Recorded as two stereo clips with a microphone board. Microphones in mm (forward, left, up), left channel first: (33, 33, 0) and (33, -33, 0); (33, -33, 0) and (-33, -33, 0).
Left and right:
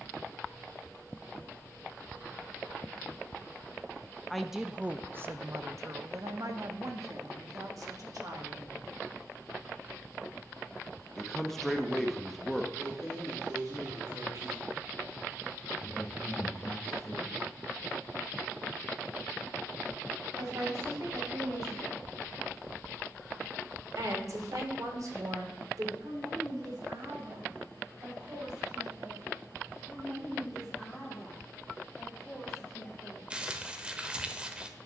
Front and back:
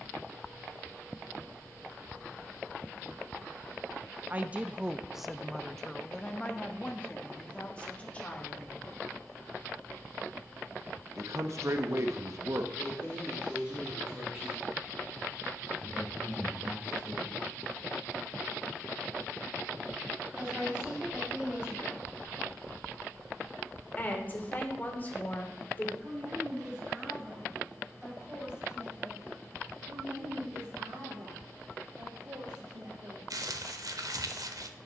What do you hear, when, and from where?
4.3 s a woman speaking: 170° left, 0.6 m; by 8.8 s 70° right, 2 m
11.2 s a man speaking: 175° left, 1.0 m
12.8 s keys jangling: 105° right, 6.5 m
15.8 s a man speaking: 135° left, 3.5 m
20.4 s a woman speaking: 105° right, 5.5 m
24.0 s a woman speaking: 60° right, 2.5 m
26.0 s a woman speaking: 105° right, 5.5 m
29.9 s a woman speaking: 170° left, 2.5 m
33.3 s crumpling: 165° right, 1.0 m